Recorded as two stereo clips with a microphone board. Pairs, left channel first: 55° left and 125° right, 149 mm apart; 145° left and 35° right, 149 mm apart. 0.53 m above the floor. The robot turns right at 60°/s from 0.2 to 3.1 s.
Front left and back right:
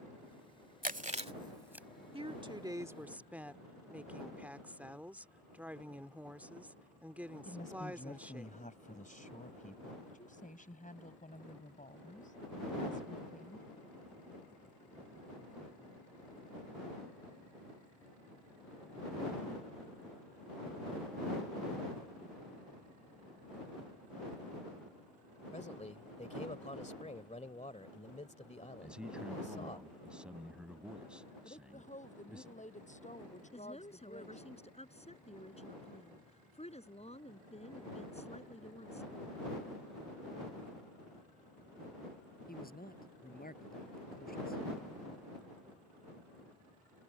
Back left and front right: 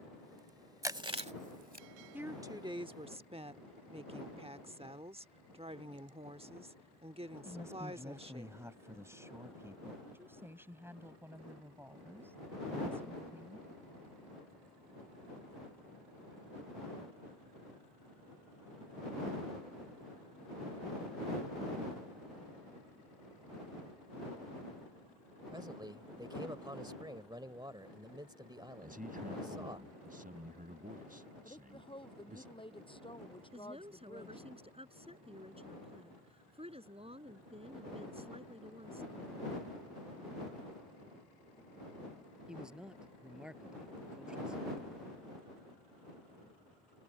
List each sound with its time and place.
0.8 s chewing: 105° right; by 1.9 s 40° right
2.1 s a woman speaking: 105° right; by 8.4 s 50° right
7.5 s a man speaking: 35° left
10.1 s a woman speaking: 40° left
25.5 s a man speaking: 25° left
28.8 s a man speaking: 40° right
31.4 s a woman speaking: 90° left
33.5 s a woman speaking: 15° left
42.5 s a man speaking: 50° left